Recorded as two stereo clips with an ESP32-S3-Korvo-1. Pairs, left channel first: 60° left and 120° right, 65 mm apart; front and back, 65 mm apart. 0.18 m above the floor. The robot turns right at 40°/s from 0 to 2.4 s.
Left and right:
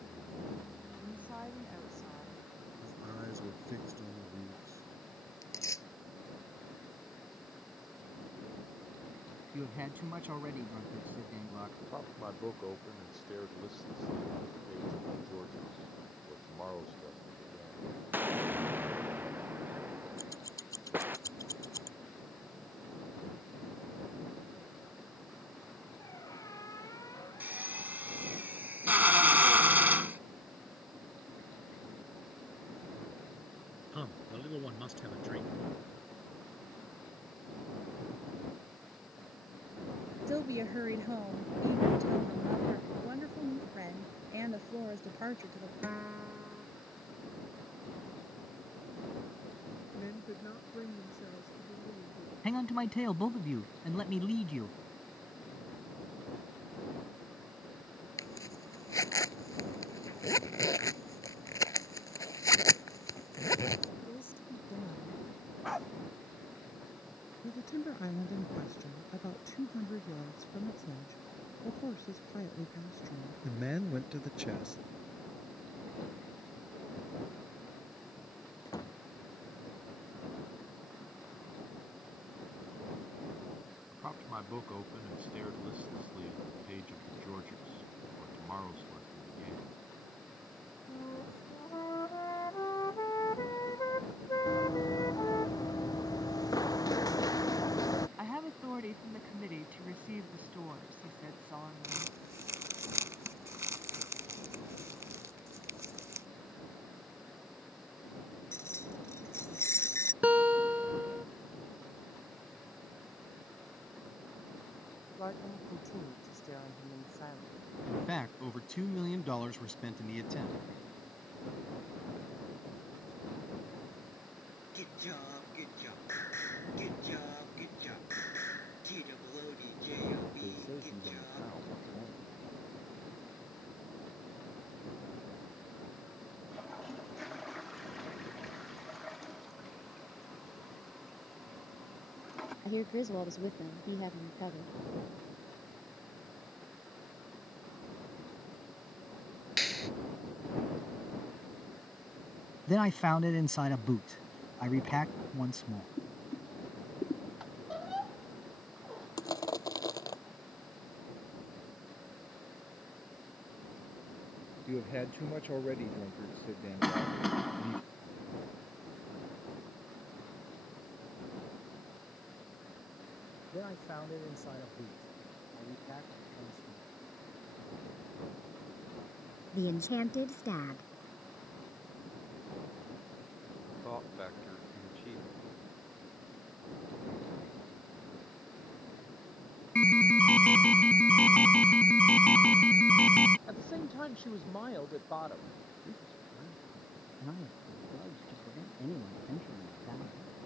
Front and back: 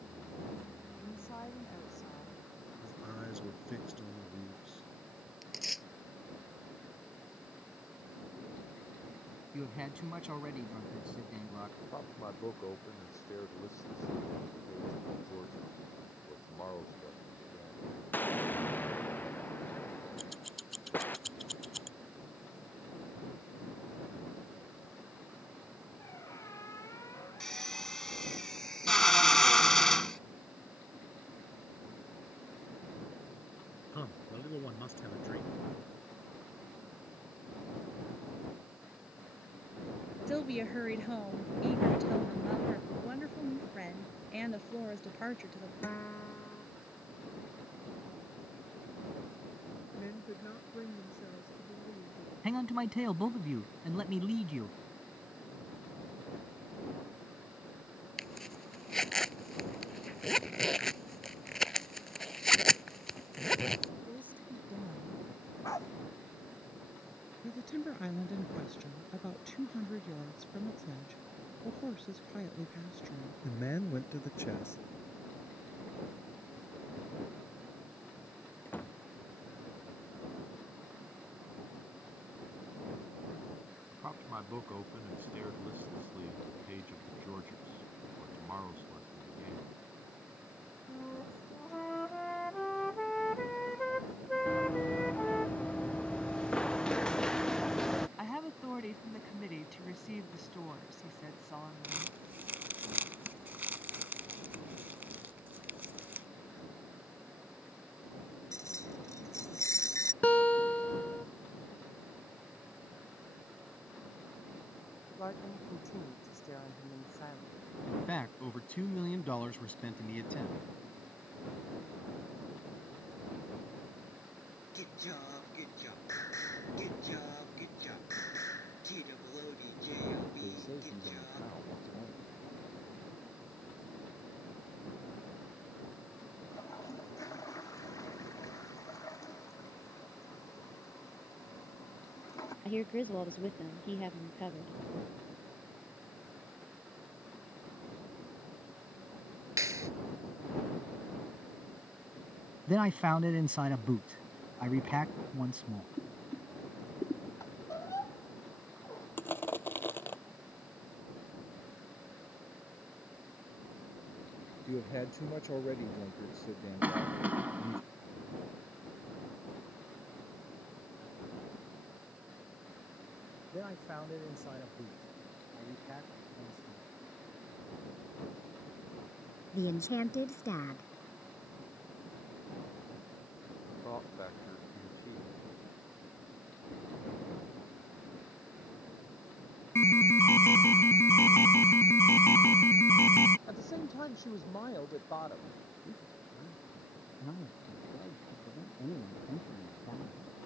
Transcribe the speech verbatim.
inside and outside. His eyes were fixed on the roofs. You have had too much already, grunted, said Danglars. I propped my book open and stared listlessly at the page about Georgetown, where tomorrow's stuff would begin. Come, the little one must have a drink. Sylvia hurried home, eager to tell her mother of her wonderful new friend and of Flora's departure to the park. Men could not bring themselves to believe. Hang on to my tail, both of you, and let me lead you. With the timber island in question, about two hundred yards from its edge, the horses quietly pasturing. The men went to the chest. Propped my book open and stared listlessly at the page of the Georges, where tomorrow's lesson began. From the committee to receive the stores, he said solemnly. Larkin continued to stare at him in silence. In fact, over two million dollars were spent in the attempt. Good job, good job, good job, good job. T W O D J O B, good job. I hear Griswold is with them. He haven't recovered. Then I found it inside a boot. I repacked once more. You have had too much already, drunkard, said Danglars. Then I found it inside a boot. I repacked once more. The Enchanted Stag. Thought factor in chief. At the same time, she was mild at bottom. And I have tried to prevent anyone entering the town.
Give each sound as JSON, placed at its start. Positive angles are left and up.
{"t": 1.0, "sound": "a woman speaking", "azimuth_deg": -60}
{"t": 2.8, "sound": "a man speaking", "azimuth_deg": -100}
{"t": 5.4, "sound": "tearing paper", "azimuth_deg": 90}
{"t": 9.5, "sound": "a man speaking", "azimuth_deg": -125}
{"t": 11.8, "sound": "a man speaking", "azimuth_deg": -35}
{"t": 18.1, "sound": "an explosion", "azimuth_deg": -60}
{"t": 20.2, "sound": "scissors", "azimuth_deg": 90}
{"t": 26.0, "sound": "a squeak", "azimuth_deg": 35}
{"t": 27.4, "sound": "a drill", "azimuth_deg": -75}
{"t": 33.9, "sound": "a man speaking", "azimuth_deg": -35}
{"t": 40.3, "sound": "a woman speaking", "azimuth_deg": -95}
{"t": 45.8, "sound": "a guitar", "azimuth_deg": -55}
{"t": 50.0, "sound": "a woman speaking", "azimuth_deg": 35}
{"t": 52.4, "sound": "a man speaking", "azimuth_deg": 120}
{"t": 58.2, "sound": "a zipper", "azimuth_deg": 80}
{"t": 64.0, "sound": "a woman speaking", "azimuth_deg": 115}
{"t": 65.6, "sound": "a dog barking", "azimuth_deg": -30}
{"t": 67.4, "sound": "a woman speaking", "azimuth_deg": 80}
{"t": 73.4, "sound": "a man speaking", "azimuth_deg": -40}
{"t": 78.7, "sound": "a door slam", "azimuth_deg": 60}
{"t": 83.9, "sound": "a man speaking", "azimuth_deg": -165}
{"t": 90.9, "sound": "a flute", "azimuth_deg": 85}
{"t": 94.5, "sound": "running footsteps", "azimuth_deg": 65}
{"t": 98.2, "sound": "a woman speaking", "azimuth_deg": -95}
{"t": 101.8, "sound": "crumpling", "azimuth_deg": -130}
{"t": 108.5, "sound": "keys jangling", "azimuth_deg": 25}
{"t": 110.2, "sound": "a guitar", "azimuth_deg": -60}
{"t": 115.2, "sound": "a woman speaking", "azimuth_deg": 35}
{"t": 117.9, "sound": "a man speaking", "azimuth_deg": 0}
{"t": 124.8, "sound": "singing", "azimuth_deg": 20}
{"t": 130.4, "sound": "a man speaking", "azimuth_deg": 15}
{"t": 136.5, "sound": "a toilet flushing", "azimuth_deg": -25}
{"t": 142.7, "sound": "a woman speaking", "azimuth_deg": 65}
{"t": 149.6, "sound": "a clap", "azimuth_deg": 150}
{"t": 152.7, "sound": "a man speaking", "azimuth_deg": 135}
{"t": 156.0, "sound": "boiling", "azimuth_deg": 90}
{"t": 157.4, "sound": "a squeak", "azimuth_deg": -40}
{"t": 159.2, "sound": "crushing", "azimuth_deg": 55}
{"t": 164.7, "sound": "a man speaking", "azimuth_deg": 0}
{"t": 166.8, "sound": "a cough", "azimuth_deg": 150}
{"t": 173.5, "sound": "a man speaking", "azimuth_deg": 100}
{"t": 179.5, "sound": "a woman speaking", "azimuth_deg": 30}
{"t": 183.7, "sound": "a man speaking", "azimuth_deg": -20}
{"t": 189.8, "sound": "an alarm", "azimuth_deg": 0}
{"t": 193.5, "sound": "a woman speaking", "azimuth_deg": -10}
{"t": 195.8, "sound": "a man speaking", "azimuth_deg": -20}